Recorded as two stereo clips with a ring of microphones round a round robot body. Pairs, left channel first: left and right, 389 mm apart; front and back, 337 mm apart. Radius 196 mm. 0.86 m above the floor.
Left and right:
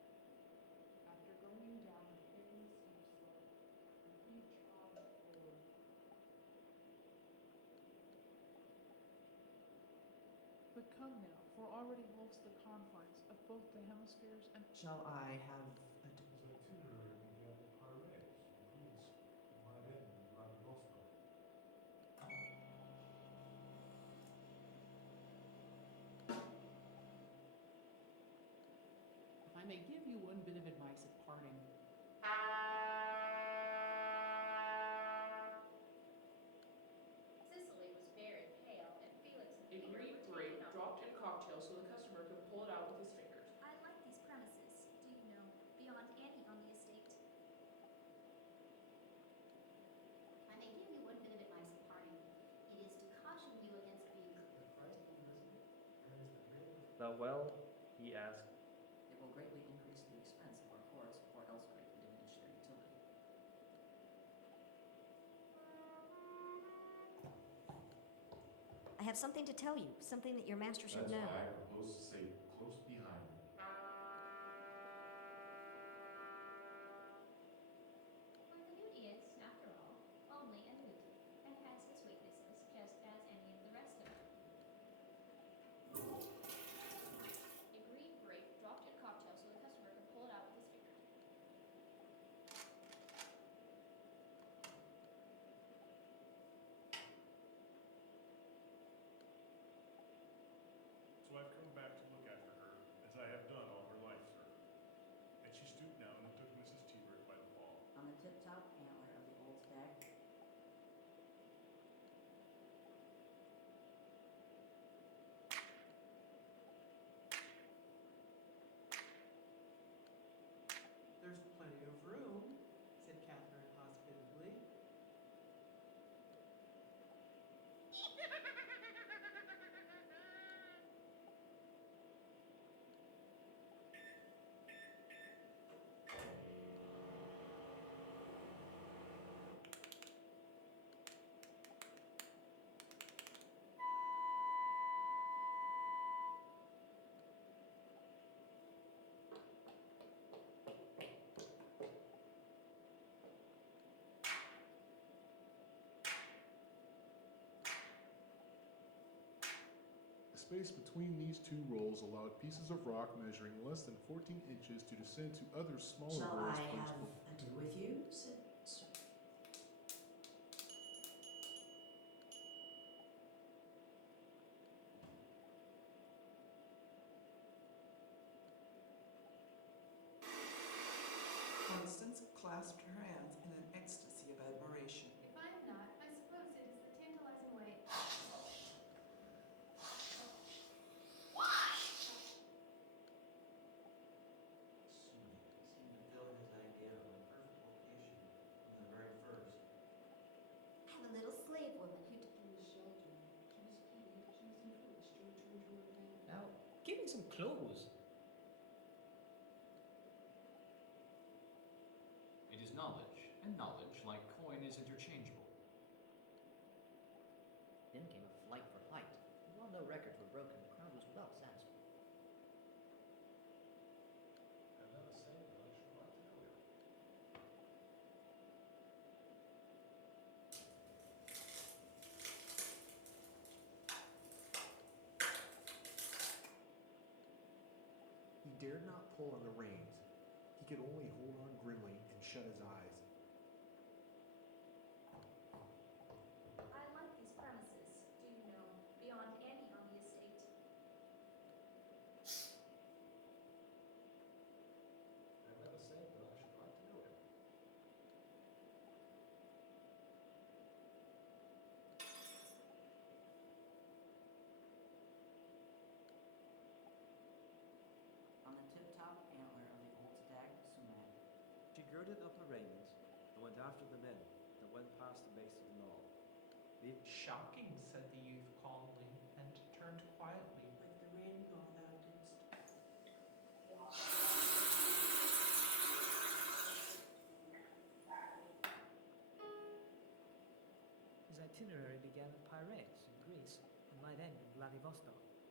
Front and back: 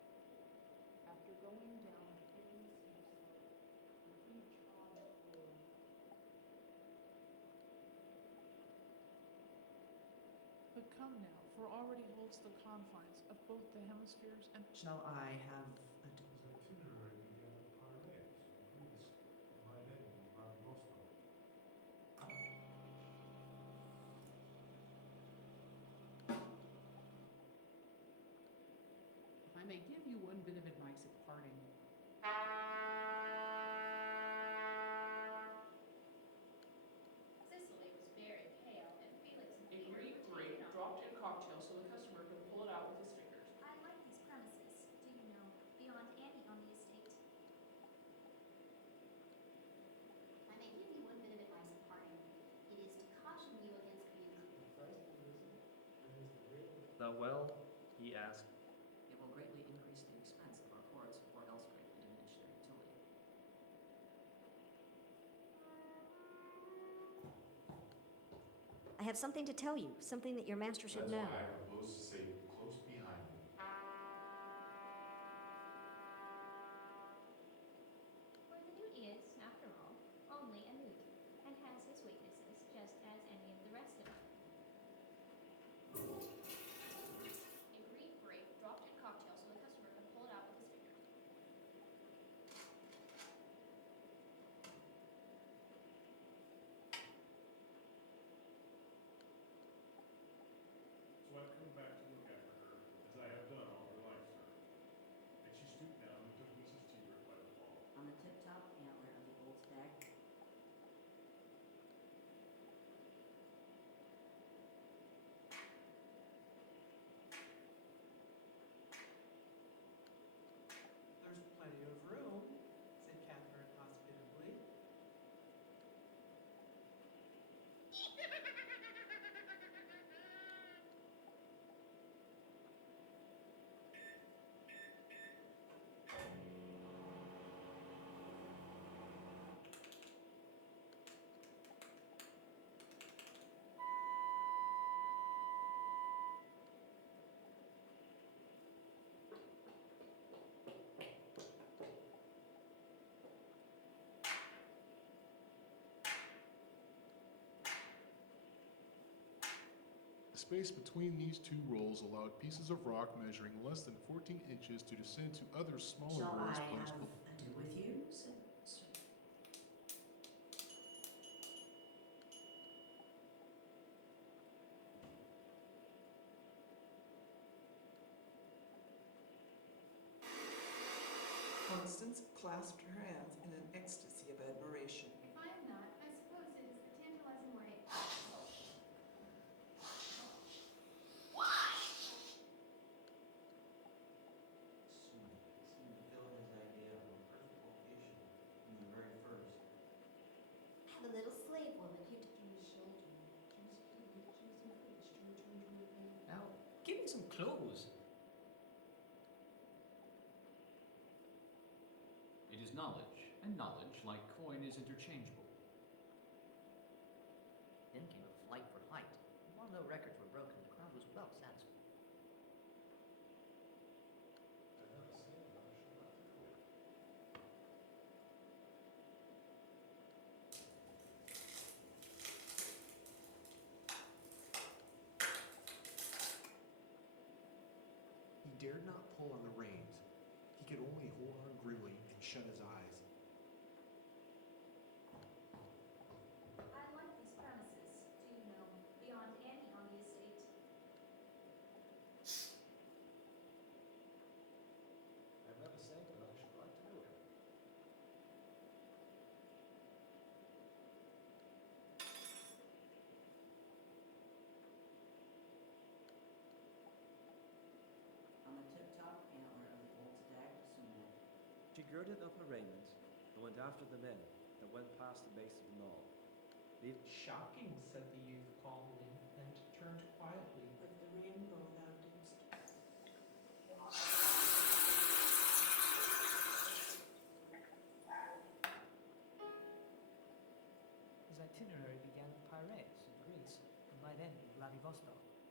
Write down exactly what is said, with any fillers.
After going down clean seafloor, the beach on the floor. But come now, for already holds the confines of both the hemispheres and... Shall I have a... itinerary of the pyramids, Greece, Miami, Mount Moscow. If I may give you one bit of advice at parting. Cicely was very pale, and Felix... A Greek grape dropped in a cocktail so the customer could pull it out with his fingers. I like these premises, do you know, beyond any on the estate. I may give you one bit of advice at parting. It is to caution you against being... The well, he asked. It will greatly increase the expense of our courts or else greatly diminish their utility. I have something to tell you, something that your master should That's know. That's why I propose to stay close behind him. Well, the newt is, after all, only a newt, and has its weaknesses just as any of the rest of them. A green grape dropped in cocktail so the customer can pull it out with his fingers. So I've come back to look after her, as I have done all her life, sir. And she stooped down and took Missus T-Bird by the paw. On the tip-top antler of the old stag. There's plenty of room, said Catherine hospitably. The space between these two rolls allowed pieces of rock measuring less than fourteen inches to descend to other smaller Shall rolls. Shall I have a do with you? Said Sir. Constance clasped her hands in an ecstasy of admiration. If I am not, I suppose it is the tantalizing way. Some clothes. It is knowledge, and knowledge, like coin, is interchangeable. Then came a flight for height. While no records were broken, the crowd was well satisfied. He dared not pull on the reins. He could only hold on grimly and shut his eyes. I like these premises, do you know, beyond any on the estate. I've never said that I should like to do it. On the tip-top antler of the old stag Sumac. She girded up her raiment and went after the men that went past the base of the knoll. The shocking, said the youth calmly, and turned quietly. Like the rainbow thou didst. His itinerary began in Piraeus in Greece and might end in Vladivostok.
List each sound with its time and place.
1.1 s a woman speaking: 90° left, 1.0 m; by 5.7 s 140° right, 3.5 m
5.0 s a cowbell: straight ahead, 2.5 m
10.8 s a woman speaking: 175° left, 0.6 m
14.7 s a woman speaking: 15° left, 0.8 m
16.3 s a man speaking: 170° right, 2.5 m
22.2 s a microwave: 155° left, 1.1 m
26.3 s a snare drum: 35° left, 1.3 m
29.5 s a woman speaking: 30° right, 0.7 m
32.2 s a trumpet: 145° right, 4 m
37.5 s a woman speaking: 10° right, 2.5 m
39.7 s a woman speaking: 150° right, 2 m
43.6 s a woman speaking: 40° right, 1.3 m
50.4 s a woman speaking: 140° right, 2.5 m
54.5 s a man speaking: 60° right, 2 m
57.0 s a man speaking: 5° right, 0.7 m
59.1 s a man speaking: 170° left, 1.6 m
65.5 s a flute: 95° right, 1.2 m
67.2 s footsteps: 55° right, 1.3 m; by 68.9 s 65° right, 2 m
69.0 s a woman speaking: 90° left, 0.5 m
70.9 s a man speaking: 140° right, 4.5 m
73.6 s a trumpet: 25° right, 2 m
78.5 s a woman speaking: 70° left, 1.3 m
84.0 s a sliding door: 35° left, 0.8 m
85.9 s a toilet flushing: 50° right, 1.7 m
87.7 s a woman speaking: 165° right, 1.3 m
92.5 s a rattle: 110° right, 0.9 m
96.9 s a snare drum: 15° right, 1.5 m
101.2 s a man speaking: 80° right, 1.3 m
108.0 s a man speaking: 15° left, 1.1 m
110.0 s a finger snap: 10° right, 1.2 m
115.5 s a crack: 85° right, 0.6 m
121.2 s a woman speaking: straight ahead, 1.9 m
127.9 s laughter: 15° right, 0.5 m
133.9 s a microwave: 130° right, 3.5 m
139.6 s tapping: 70° right, 0.8 m
143.8 s a flute: straight behind, 2.0 m
149.3 s running footsteps: 85° right, 1.1 m; by 153.3 s 135° right, 4 m
154.2 s a crack: 30° right, 2 m
160.3 s a man speaking: 5° left, 0.6 m
166.1 s a woman speaking: 165° right, 3.5 m
168.9 s a pop: 65° left, 0.9 m
170.7 s a bell: 105° right, 2.5 m
174.9 s a drawer: 5° left, 2.5 m
180.2 s breathing: 135° right, 1.3 m
181.6 s a woman speaking: 55° left, 1.3 m
185.2 s a woman speaking: 130° right, 2.5 m
187.9 s breathing: 110° right, 2.5 m
191.3 s a shout: 135° right, 4.5 m
194.9 s a man speaking: 145° right, 3.5 m
200.9 s a woman speaking: 40° right, 1.5 m
202.3 s a woman speaking: straight ahead, 2 m
206.3 s a man speaking: 20° right, 0.8 m
212.5 s a man speaking: 75° left, 1.4 m
217.9 s a man speaking: 20° right, 0.8 m
224.8 s a man speaking: 115° right, 3.5 m
227.3 s a drawer: 150° left, 0.7 m
230.5 s a crack: 155° right, 4 m
236.4 s tapping: 10° left, 2.0 m
238.4 s a man speaking: 10° right, 0.9 m
245.1 s footsteps: 115° right, 2.5 m; by 247.5 s 70° right, 2 m
246.7 s a woman speaking: 100° right, 2.5 m
252.2 s a hiss: 150° right, 4 m
255.4 s a man speaking: 50° left, 1.2 m
262.0 s cutlery clinking: 165° right, 1.2 m
268.4 s a man speaking: 120° right, 1.2 m
271.8 s a man speaking: 135° left, 0.6 m
277.1 s a woman speaking: 75° right, 1.6 m
280.8 s a woman speaking: 30° left, 1.6 m
282.5 s a running tap: 15° right, 0.9 m
289.4 s a piano: 145° right, 2.5 m
291.3 s a man speaking: 35° right, 0.5 m